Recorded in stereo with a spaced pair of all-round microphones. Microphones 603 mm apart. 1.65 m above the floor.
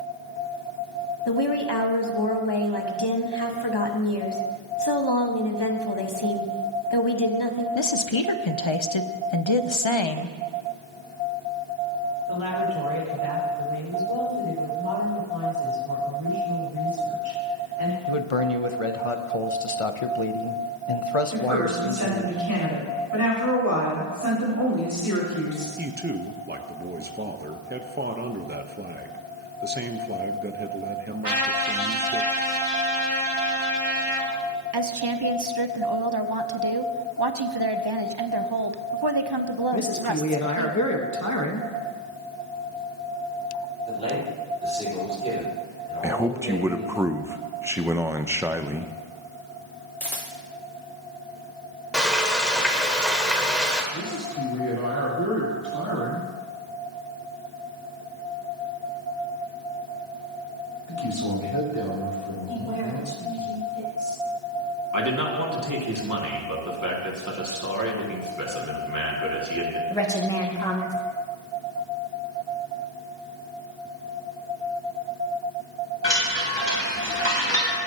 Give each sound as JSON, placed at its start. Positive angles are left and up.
{"t": 1.3, "sound": "a woman speaking", "side_deg": 40, "distance_m": 1.1}
{"t": 7.8, "sound": "a woman speaking", "side_deg": 50, "distance_m": 0.6}
{"t": 12.3, "sound": "a woman speaking", "side_deg": -50, "distance_m": 5.0}
{"t": 18.1, "sound": "a man speaking", "side_deg": 60, "distance_m": 0.7}
{"t": 21.3, "sound": "a woman speaking", "side_deg": 35, "distance_m": 4.5}
{"t": 25.8, "sound": "a man speaking", "side_deg": -15, "distance_m": 0.7}
{"t": 31.2, "sound": "a trumpet", "side_deg": -60, "distance_m": 2.5}
{"t": 34.7, "sound": "a woman speaking", "side_deg": -40, "distance_m": 0.6}
{"t": 39.7, "sound": "a man speaking", "side_deg": 30, "distance_m": 1.0}
{"t": 43.9, "sound": "a man speaking", "side_deg": 10, "distance_m": 5.5}
{"t": 46.0, "sound": "a man speaking", "side_deg": -5, "distance_m": 0.5}
{"t": 50.0, "sound": "a camera shutter", "side_deg": 5, "distance_m": 2.0}
{"t": 51.9, "sound": "frying", "side_deg": 0, "distance_m": 1.4}
{"t": 53.9, "sound": "a man speaking", "side_deg": 35, "distance_m": 1.6}
{"t": 60.9, "sound": "a man speaking", "side_deg": 65, "distance_m": 2.5}
{"t": 62.5, "sound": "a woman speaking", "side_deg": -55, "distance_m": 2.5}
{"t": 64.9, "sound": "a man speaking", "side_deg": -30, "distance_m": 2.0}
{"t": 69.9, "sound": "a woman speaking", "side_deg": 5, "distance_m": 1.6}
{"t": 76.0, "sound": "a chime", "side_deg": 20, "distance_m": 3.5}